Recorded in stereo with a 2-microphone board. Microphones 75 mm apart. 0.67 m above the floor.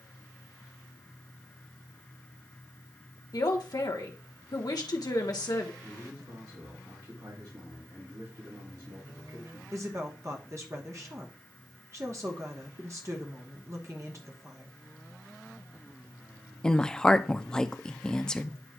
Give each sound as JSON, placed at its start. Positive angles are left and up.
{"t": 3.3, "sound": "a man speaking", "side_deg": 60, "distance_m": 1.2}
{"t": 5.8, "sound": "a man speaking", "side_deg": -75, "distance_m": 3.0}
{"t": 9.7, "sound": "a woman speaking", "side_deg": -40, "distance_m": 1.1}
{"t": 16.6, "sound": "a woman speaking", "side_deg": 10, "distance_m": 0.5}